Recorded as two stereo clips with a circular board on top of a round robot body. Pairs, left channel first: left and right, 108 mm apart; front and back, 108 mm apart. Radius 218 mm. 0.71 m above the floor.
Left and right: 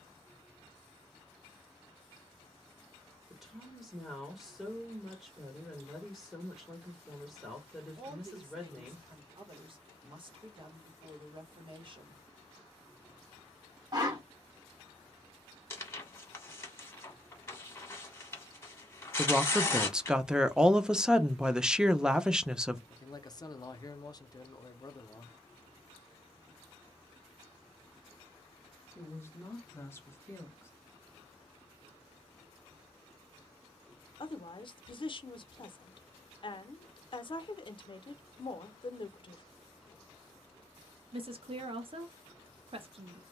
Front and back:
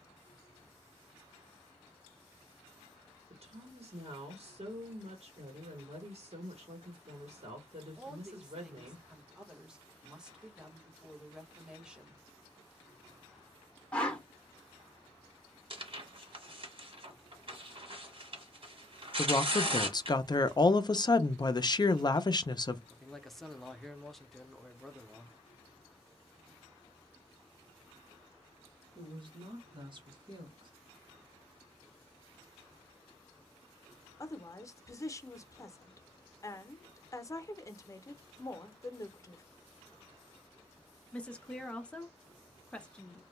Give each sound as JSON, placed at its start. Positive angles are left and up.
{"t": 3.3, "sound": "a woman speaking", "azimuth_deg": 180, "distance_m": 1.1}
{"t": 8.0, "sound": "a woman speaking", "azimuth_deg": -100, "distance_m": 1.2}
{"t": 13.9, "sound": "a whoosh", "azimuth_deg": -75, "distance_m": 1.3}
{"t": 15.7, "sound": "tearing paper", "azimuth_deg": 155, "distance_m": 1.3}
{"t": 19.2, "sound": "a woman speaking", "azimuth_deg": -10, "distance_m": 0.6}
{"t": 22.9, "sound": "a man speaking", "azimuth_deg": 85, "distance_m": 0.8}
{"t": 28.9, "sound": "a woman speaking", "azimuth_deg": 155, "distance_m": 1.2}
{"t": 34.2, "sound": "a woman speaking", "azimuth_deg": 55, "distance_m": 0.7}
{"t": 41.1, "sound": "a woman speaking", "azimuth_deg": -80, "distance_m": 0.6}